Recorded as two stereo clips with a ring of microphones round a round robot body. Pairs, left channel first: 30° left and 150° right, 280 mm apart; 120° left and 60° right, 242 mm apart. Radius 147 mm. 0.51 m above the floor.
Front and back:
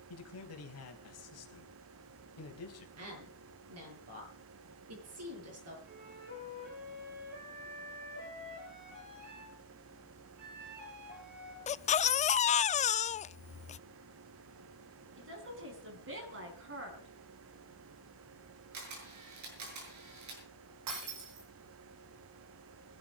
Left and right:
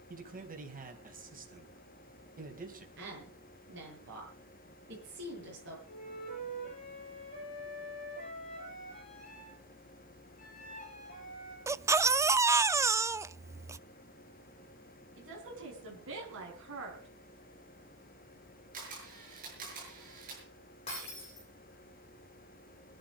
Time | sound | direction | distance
0.1 | a man speaking | 5° right | 3.5 m
3.0 | a woman speaking | 115° right | 9.5 m
5.8 | a flute | 175° right | 8.5 m
11.7 | a baby crying | 5° left | 0.5 m
15.2 | a woman speaking | 105° right | 6 m
18.7 | a camera shutter | 125° right | 7 m
20.9 | breaking glass | 170° right | 9 m